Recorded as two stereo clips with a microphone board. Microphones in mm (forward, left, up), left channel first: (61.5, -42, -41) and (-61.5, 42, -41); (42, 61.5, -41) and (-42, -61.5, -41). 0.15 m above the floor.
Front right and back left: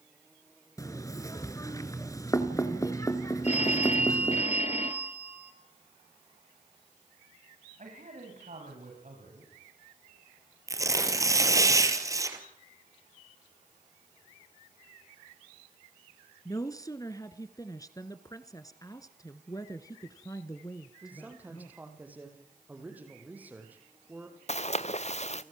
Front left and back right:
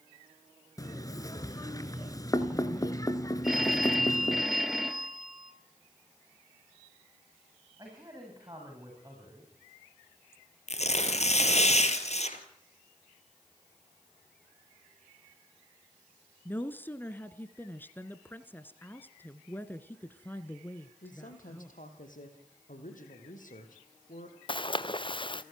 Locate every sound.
0.8 s knocking: 15° left, 1.1 m
3.4 s a phone ringing: 35° right, 1.5 m
7.8 s a man speaking: 170° left, 8 m
10.7 s tearing paper: 80° left, 2.0 m
16.4 s a woman speaking: 5° right, 1.2 m
21.0 s a man speaking: 65° left, 4 m
24.5 s footsteps: 5° left, 0.8 m